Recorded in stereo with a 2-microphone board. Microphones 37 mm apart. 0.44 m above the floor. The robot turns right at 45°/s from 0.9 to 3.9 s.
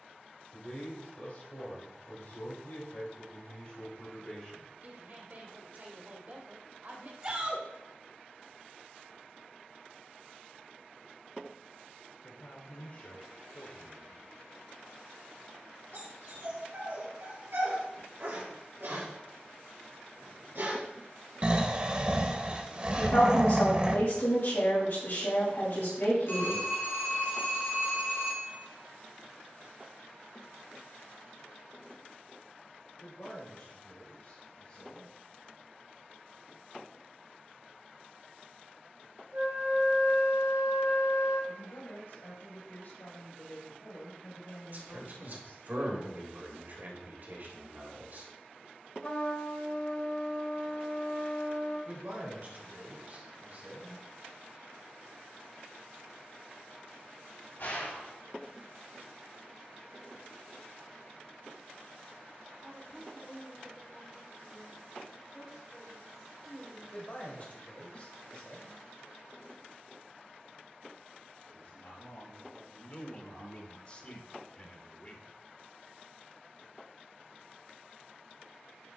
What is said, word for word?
Today's uh, squad absorbs the effects of the mutual perturbation. You can have things on the table way better. I admit. No! He felt himself placed in the chair which the sheriff had just vacated. Goodbye, Mister Graves, he said. The guards, after the fierce fighting of the day before, had begun this prince was a firm believer in the transmutation of metals. Goodbye, Mister Graves, he said. Goodbye, Mister Graves, he said. It's not long. No one who will not sleep can ever wake.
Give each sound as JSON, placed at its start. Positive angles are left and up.
{"t": 0.5, "sound": "a man speaking", "azimuth_deg": 25, "distance_m": 2.5}
{"t": 4.8, "sound": "a woman speaking", "side_deg": -50, "distance_m": 1.5}
{"t": 7.2, "sound": "a shout", "side_deg": -30, "distance_m": 1.6}
{"t": 12.2, "sound": "a man speaking", "side_deg": 45, "distance_m": 1.0}
{"t": 15.9, "sound": "a dog barking", "side_deg": -75, "distance_m": 3.5}
{"t": 21.4, "sound": "snoring", "side_deg": -30, "distance_m": 0.6}
{"t": 23.0, "sound": "a woman speaking", "side_deg": 65, "distance_m": 3.0}
{"t": 26.3, "sound": "a phone ringing", "side_deg": 70, "distance_m": 2.5}
{"t": 33.0, "sound": "a man speaking", "side_deg": 55, "distance_m": 1.3}
{"t": 39.3, "sound": "a flute", "side_deg": -65, "distance_m": 3.0}
{"t": 41.5, "sound": "a woman speaking", "side_deg": 60, "distance_m": 2.0}
{"t": 44.7, "sound": "a man speaking", "side_deg": -55, "distance_m": 1.8}
{"t": 49.0, "sound": "a trumpet", "side_deg": 40, "distance_m": 1.5}
{"t": 51.9, "sound": "a man speaking", "side_deg": -50, "distance_m": 2.5}
{"t": 57.6, "sound": "a gunshot", "side_deg": 65, "distance_m": 3.0}
{"t": 62.6, "sound": "a woman speaking", "side_deg": -5, "distance_m": 1.3}
{"t": 66.9, "sound": "a man speaking", "side_deg": 40, "distance_m": 2.0}
{"t": 71.5, "sound": "a man speaking", "side_deg": 75, "distance_m": 2.5}
{"t": 72.9, "sound": "a man speaking", "side_deg": 30, "distance_m": 0.9}